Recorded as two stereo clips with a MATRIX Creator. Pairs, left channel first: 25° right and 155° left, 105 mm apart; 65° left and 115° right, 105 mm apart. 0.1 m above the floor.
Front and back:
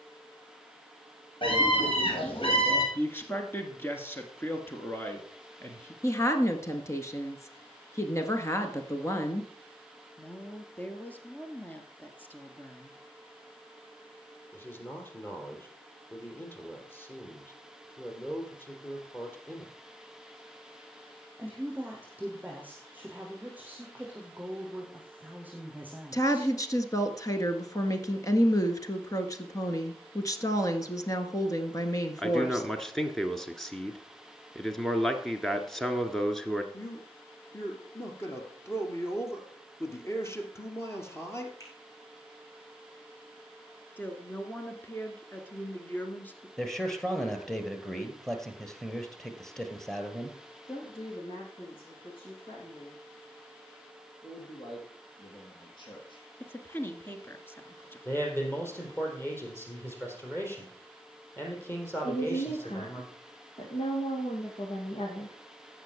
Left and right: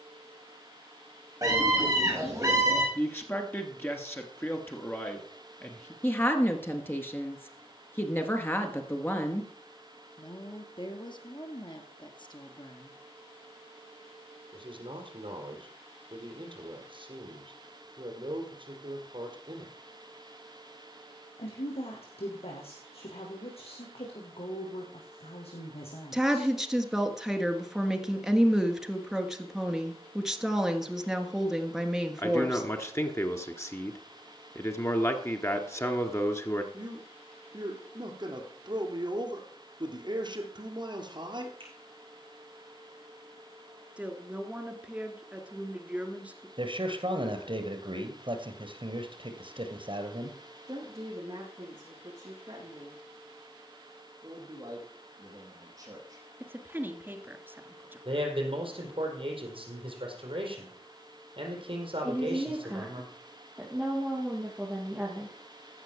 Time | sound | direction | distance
1.4 | a scream | 55° right | 5.5 m
3.0 | a man speaking | 20° left | 1.7 m
6.0 | a woman speaking | 15° left | 1.5 m
10.2 | a woman speaking | 50° left | 2.0 m
14.5 | a man speaking | 90° right | 3 m
21.4 | a woman speaking | 85° left | 7 m
26.1 | a woman speaking | 30° right | 1.4 m
32.2 | a man speaking | 65° left | 1.4 m
36.7 | a man speaking | 80° right | 2.5 m
41.6 | a finger snap | 80° right | 5.5 m
44.0 | a woman speaking | 60° right | 1.7 m
46.6 | a man speaking | 105° right | 2 m
50.7 | a woman speaking | 60° right | 6.5 m
54.2 | a man speaking | 60° right | 3.5 m
56.4 | a woman speaking | 65° right | 1.4 m
58.0 | a man speaking | 90° right | 4 m
62.0 | a woman speaking | 35° right | 3 m